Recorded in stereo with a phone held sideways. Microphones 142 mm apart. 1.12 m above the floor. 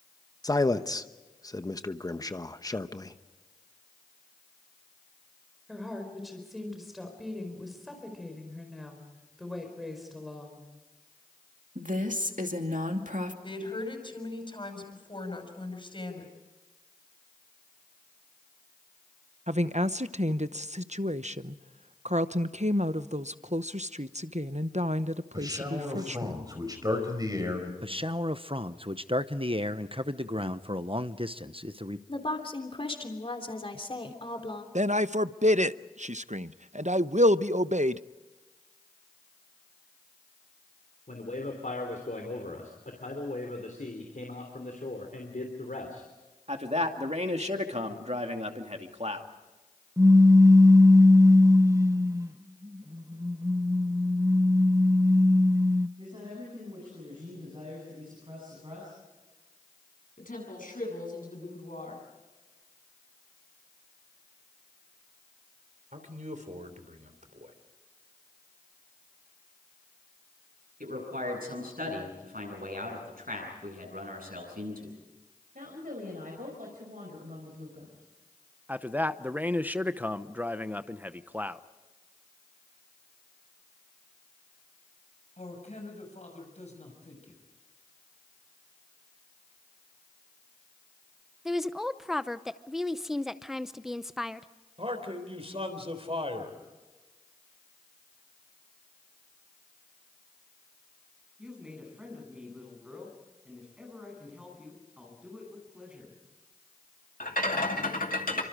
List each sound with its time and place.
0.4 s a man speaking: 25° left (ahead or behind), 1.0 m
5.7 s a woman speaking: centre (ahead or behind), 4.5 m
11.8 s a woman speaking: 65° right (ahead or behind), 2.5 m
13.4 s a woman speaking: 35° left (ahead or behind), 5.5 m
19.5 s a woman speaking: 50° right (ahead or behind), 0.8 m
25.3 s a man speaking: 25° right (ahead or behind), 5 m
27.8 s a man speaking: 40° right (ahead or behind), 0.8 m
32.1 s a woman speaking: 40° left (ahead or behind), 3 m
34.8 s a man speaking: 55° right (ahead or behind), 0.6 m
41.1 s a man speaking: 65° left (ahead or behind), 3.5 m
46.5 s a man speaking: 50° right (ahead or behind), 2.5 m
50.0 s a pop: 20° right (ahead or behind), 0.8 m
56.0 s a man speaking: 35° right (ahead or behind), 9.5 m
60.2 s a woman speaking: 70° left (ahead or behind), 8.5 m
65.9 s a man speaking: 60° right (ahead or behind), 3.5 m
70.8 s a man speaking: 85° right, 9.5 m
75.5 s a woman speaking: 70° right (ahead or behind), 5 m
78.7 s a man speaking: 10° right (ahead or behind), 0.8 m
85.4 s a man speaking: 55° left (ahead or behind), 6 m
91.5 s a woman speaking: centre (ahead or behind), 0.7 m
94.8 s a man speaking: 45° right (ahead or behind), 4 m
101.4 s a woman speaking: 5° right (ahead or behind), 8.5 m
107.2 s a rattle: 75° left (ahead or behind), 2.5 m